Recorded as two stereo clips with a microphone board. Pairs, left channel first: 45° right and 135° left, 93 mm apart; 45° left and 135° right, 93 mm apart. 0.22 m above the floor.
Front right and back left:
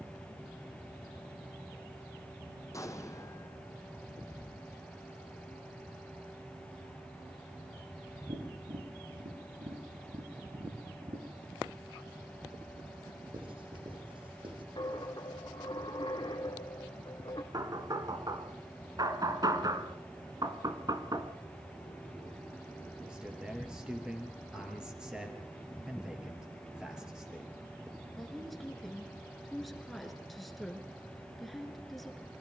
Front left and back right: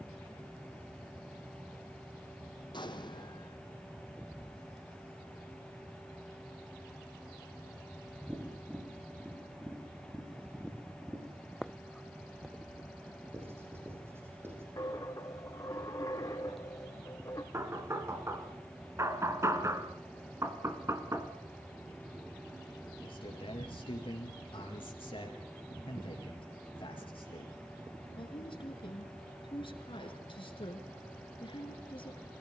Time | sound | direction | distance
2.7 | an explosion | 10° left | 1.4 m
8.3 | tapping | 145° left | 4 m
13.3 | writing | 160° left | 8 m
14.8 | a dropped coin | 5° right | 2 m
17.5 | knocking | 175° left | 1.6 m
23.0 | a man speaking | 55° left | 4 m
28.2 | a woman speaking | 45° left | 3.5 m